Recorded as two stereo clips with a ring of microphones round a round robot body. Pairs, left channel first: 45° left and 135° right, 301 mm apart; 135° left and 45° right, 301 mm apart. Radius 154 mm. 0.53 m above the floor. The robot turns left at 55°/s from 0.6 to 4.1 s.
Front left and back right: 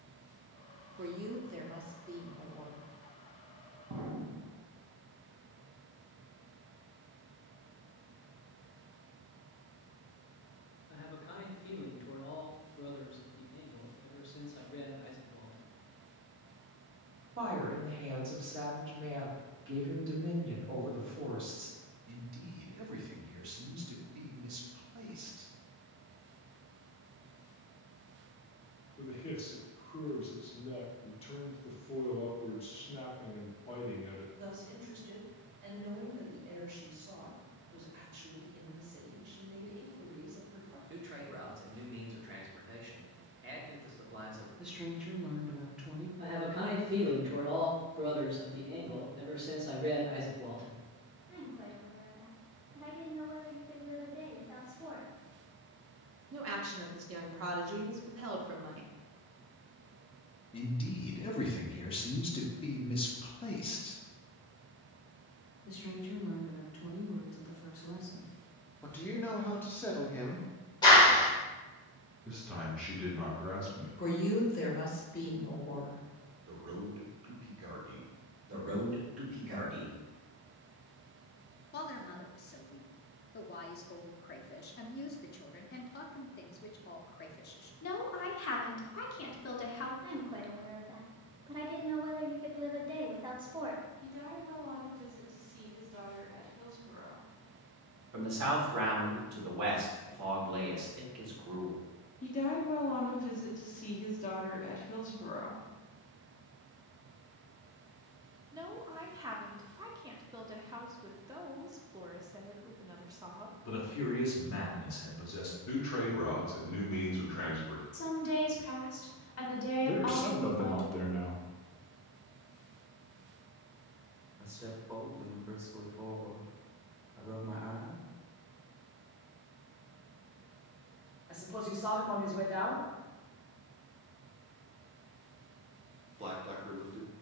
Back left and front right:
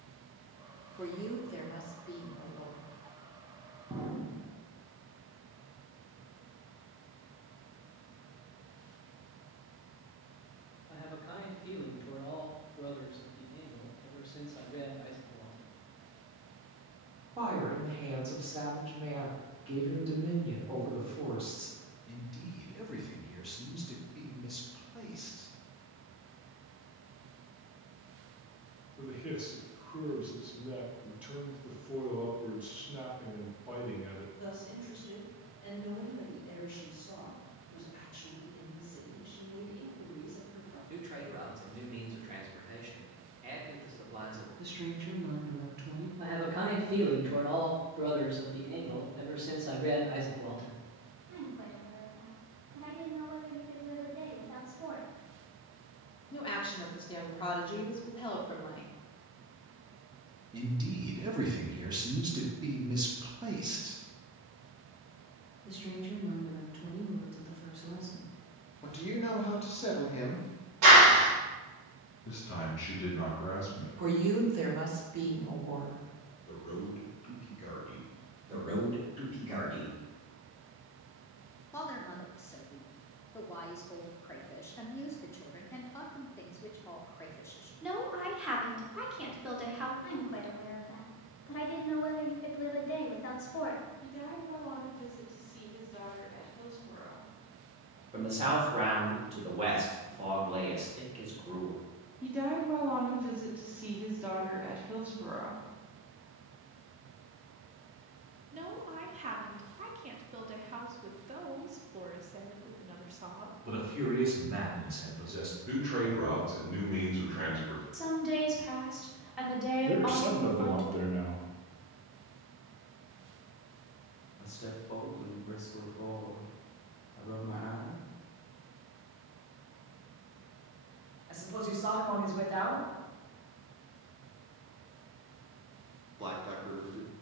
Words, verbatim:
For you, there must be more. I have a kind feeling toward all brothers of the angel ever since I read Isaac Walton. Fire in the hands of a savage man gave him dominion over the forests. Indeed, everything here seems to be misplaced. With a hiss, it curves its neck and turns the foil upwards, snapping and biting at it. Thus interested, and knowing that the heir she sought was actually in the city, she made inquiries of her cousin. New trade routes and new means of transportation add to the supplies of... The stranger murmured about twenty. I have a kind feeling toward all brothers of the angel ever since I read Isaac Walton. I'm quite aware of that, and I didn't know whether you could live a day without sport. No action of this young prodigy was withheld from money. Indeed, everything here seems to be misplaced. The stranger learned about twenty words at the first lesson. But do you know how to settle him? This time she did not grasp me. For you, there must be more. The road to Picardy. The road to Picardy. Father and Mother was Sophie, the wise old crayfish, amused the children and taught them things which all crayfishes should. No, I haven't. I can't build a house. I'm quite aware of that. But I didn't know whether you could live a day without sport. He died of a long visit to see his daughter at Hillsborough. From the south round to the west, fog lay as thick as gruel. He died while on a visit to see his daughter at Hillsborough. No, I haven't. I can't build a house with those, Flora said with another sob. But a furious madness had possessed her. New trade routes and new means of transportation. Some days passed, and the day There's of seven of them out there now. I stepped boldly, briskly forward. I rubbed my eye. I suppose you saw him on his way down? Black Duck River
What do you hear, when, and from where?
1.0 s a woman speaking: 145° right, 0.7 m; by 2.9 s 110° left, 0.7 m
3.9 s an explosion: 120° right, 0.7 m; by 4.6 s 130° right, 0.7 m
10.9 s a man speaking: 65° left, 1.0 m
17.4 s a woman speaking: 110° right, 1.6 m
22.1 s a man speaking: 135° right, 1.1 m
29.0 s a man speaking: 30° left, 1.2 m
34.3 s a woman speaking: 165° right, 1.9 m
40.9 s a man speaking: 100° right, 1.2 m
44.6 s a woman speaking: 50° right, 1.1 m
46.2 s a man speaking: 85° right, 1.4 m
51.3 s a woman speaking: 50° right, 1.1 m
56.3 s a woman speaking: 155° right, 0.9 m
60.5 s a man speaking: 5° left, 0.7 m
65.7 s a woman speaking: 20° left, 1.5 m
68.8 s a man speaking: 115° left, 0.8 m
70.8 s a clap: 30° right, 2 m
72.2 s a man speaking: 145° left, 1.3 m
74.0 s a woman speaking: 15° right, 1.5 m
76.5 s a man speaking: 160° right, 1.6 m
78.5 s a man speaking: 115° right, 1.7 m
81.7 s a woman speaking: 60° left, 0.7 m
87.8 s a woman speaking: 40° left, 1.0 m
90.0 s a woman speaking: 155° left, 0.9 m
94.0 s a woman speaking: 175° right, 1.8 m
98.1 s a man speaking: 115° right, 1.5 m
102.2 s a woman speaking: 35° left, 0.8 m
108.5 s a woman speaking: 75° right, 0.7 m
113.7 s a man speaking: 10° left, 1.5 m
115.7 s a man speaking: 10° left, 1.6 m
117.9 s a woman speaking: 40° left, 1.4 m
119.8 s a man speaking: 40° right, 0.9 m
124.4 s a man speaking: 155° left, 1.2 m
131.3 s a woman speaking: 50° right, 1.6 m
136.2 s a man speaking: 100° right, 0.9 m